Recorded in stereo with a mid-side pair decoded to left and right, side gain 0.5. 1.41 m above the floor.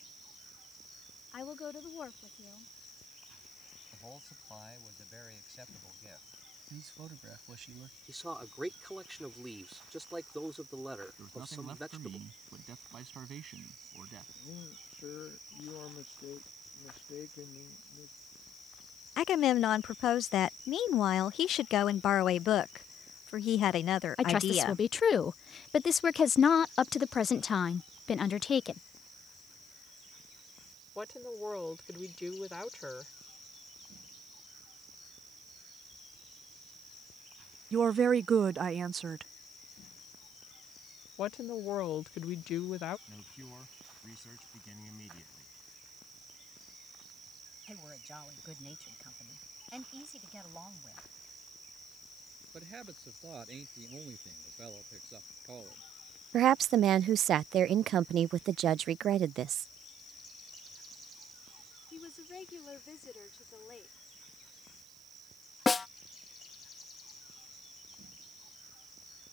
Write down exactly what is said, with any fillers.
I will go to the wharf with you. The whole supply was a very acceptable gift. Please photograph where she looked. He saw a great collection of leaves, just like those of the letter, there was of nothing some left vegetable. For me but death by starvation or death. Mm, sir, you are mistake, mistaken. Mis Agamemnon proposed that, meanwhile, he should go and borrow a book, for he had another I idea. I trust this will be true, but this work has not, up to the present time, been undertaken. What in the world could we do without her? You are very good, I answered. What in the world could we do without? No cure. Research beginning immediately. They were a jolly, good-natured company, and easy to get along with. But habits of thought ain't the only thing the fellow picks up at college. Perhaps the man who sat there in company with the judge regretted this. He was a regular visitor to the lake.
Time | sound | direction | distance
1.3 | a woman speaking | 50° left | ?
3.9 | a man speaking | 10° left | ?
6.7 | a man speaking | 60° right | ?
8.1 | a man speaking | 10° right | ?
11.2 | a man speaking | 55° right | ?
14.4 | a man speaking | 60° left | ?
19.2 | a woman speaking | 60° left | ?
24.2 | a woman speaking | 40° left | ?
30.9 | a woman speaking | 10° left | ?
37.7 | a woman speaking | 40° right | ?
41.2 | a woman speaking | 70° left | ?
43.1 | a man speaking | 5° left | ?
47.7 | a woman speaking | 5° right | ?
52.5 | a man speaking | 40° right | ?
56.3 | a woman speaking | 60° right | ?
61.9 | a woman speaking | 35° left | ?
65.7 | a snare drum | 25° left | ?